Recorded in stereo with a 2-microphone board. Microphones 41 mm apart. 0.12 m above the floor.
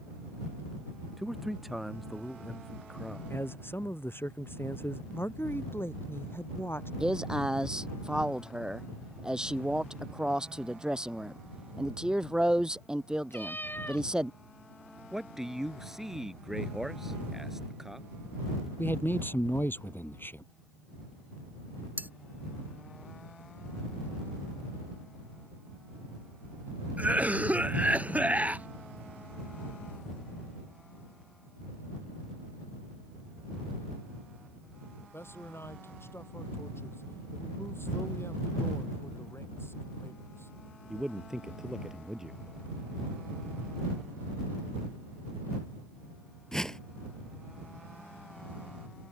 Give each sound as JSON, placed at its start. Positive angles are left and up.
{"t": 1.2, "sound": "a man speaking", "side_deg": 0}
{"t": 3.3, "sound": "a man speaking", "side_deg": 60}
{"t": 5.1, "sound": "a woman speaking", "side_deg": 60}
{"t": 7.0, "sound": "a man speaking", "side_deg": -15}
{"t": 13.3, "sound": "a cat meowing", "side_deg": 50}
{"t": 15.1, "sound": "a man speaking", "side_deg": -10}
{"t": 18.8, "sound": "a man speaking", "side_deg": 55}
{"t": 22.0, "sound": "cutlery clinking", "side_deg": -45}
{"t": 27.0, "sound": "a cough", "side_deg": -35}
{"t": 35.1, "sound": "a man speaking", "side_deg": 70}
{"t": 40.9, "sound": "a man speaking", "side_deg": -10}
{"t": 46.5, "sound": "a whoosh", "side_deg": 15}